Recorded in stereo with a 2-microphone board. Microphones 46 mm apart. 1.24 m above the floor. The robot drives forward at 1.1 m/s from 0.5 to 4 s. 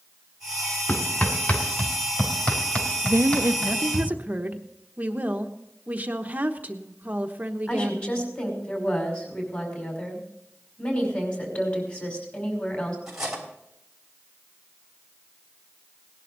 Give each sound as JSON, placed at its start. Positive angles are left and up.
{"t": 0.9, "sound": "hammering", "side_deg": 45, "distance_m": 2.5}
{"t": 3.0, "sound": "a woman speaking", "side_deg": -75, "distance_m": 0.6}
{"t": 7.7, "sound": "a woman speaking", "side_deg": 30, "distance_m": 5.0}
{"t": 13.1, "sound": "cutlery clinking", "side_deg": -5, "distance_m": 3.5}